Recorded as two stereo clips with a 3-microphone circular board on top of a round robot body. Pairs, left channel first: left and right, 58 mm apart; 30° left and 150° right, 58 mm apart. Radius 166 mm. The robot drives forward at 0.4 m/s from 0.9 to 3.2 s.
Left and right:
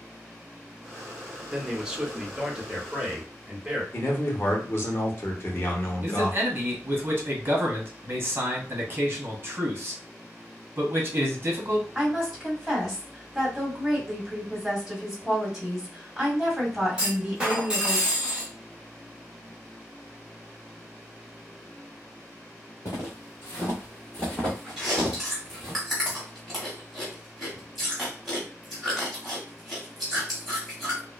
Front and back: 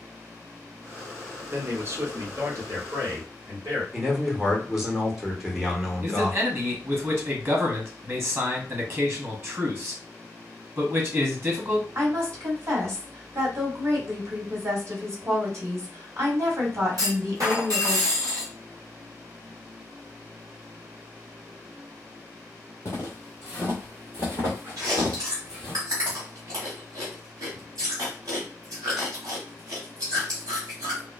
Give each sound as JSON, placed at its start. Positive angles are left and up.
{"t": 1.5, "sound": "a man speaking", "azimuth_deg": -155, "distance_m": 0.9}
{"t": 3.9, "sound": "a man speaking", "azimuth_deg": 130, "distance_m": 1.1}
{"t": 6.0, "sound": "a man speaking", "azimuth_deg": -125, "distance_m": 1.4}
{"t": 11.9, "sound": "a woman speaking", "azimuth_deg": -175, "distance_m": 1.9}
{"t": 17.0, "sound": "a clunk", "azimuth_deg": -165, "distance_m": 1.2}
{"t": 22.9, "sound": "footsteps", "azimuth_deg": 60, "distance_m": 0.5}
{"t": 24.8, "sound": "chewing", "azimuth_deg": 180, "distance_m": 1.0}